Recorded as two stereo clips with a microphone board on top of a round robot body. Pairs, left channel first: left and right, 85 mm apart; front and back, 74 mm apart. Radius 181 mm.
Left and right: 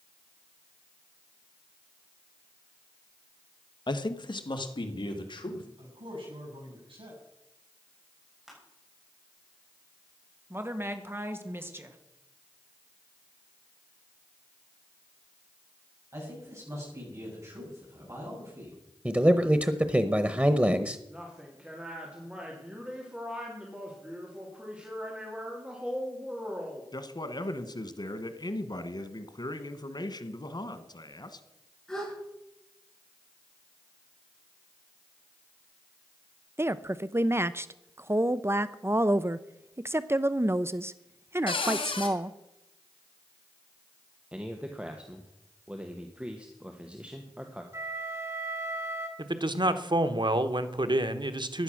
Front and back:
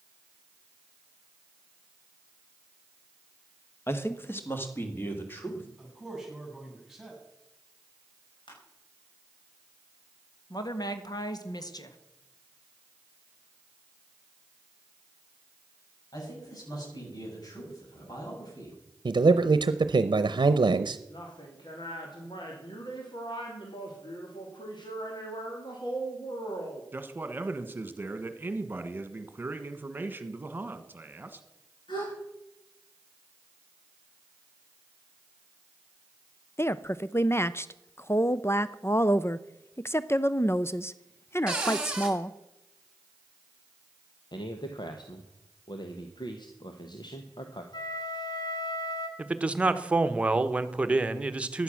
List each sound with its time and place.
3.9 s a man speaking: 60° left, 1.1 m; by 5.7 s 65° left, 3 m
5.8 s a man speaking: 90° right, 7.5 m
8.5 s crushing: 5° right, 6.5 m
10.5 s a woman speaking: 30° right, 2.0 m
16.1 s a man speaking: 35° right, 9 m
19.1 s a man speaking: 160° right, 0.8 m
21.1 s a woman speaking: 10° right, 3 m
26.9 s a man speaking: 120° left, 1.6 m
31.9 s a gasp: 10° left, 8.5 m
36.6 s a woman speaking: 40° right, 0.7 m
41.5 s a cupboard door: 100° left, 2 m
44.3 s a man speaking: 10° right, 1.4 m
47.7 s a flute: 30° right, 1.8 m
49.2 s a man speaking: 105° right, 1.4 m